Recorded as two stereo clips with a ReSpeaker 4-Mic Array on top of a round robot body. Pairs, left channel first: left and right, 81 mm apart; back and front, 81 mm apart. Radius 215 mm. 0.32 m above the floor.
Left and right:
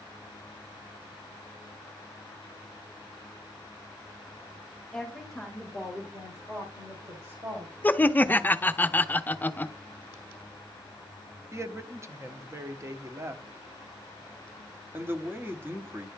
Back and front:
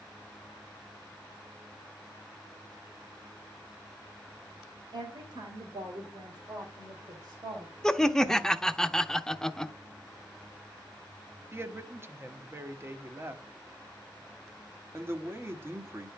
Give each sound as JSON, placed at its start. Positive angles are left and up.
{"t": 4.9, "sound": "a woman speaking", "azimuth_deg": 10, "distance_m": 2.0}
{"t": 7.8, "sound": "laughter", "azimuth_deg": 110, "distance_m": 0.9}
{"t": 11.5, "sound": "a woman speaking", "azimuth_deg": -50, "distance_m": 1.3}
{"t": 14.9, "sound": "a man speaking", "azimuth_deg": -40, "distance_m": 1.4}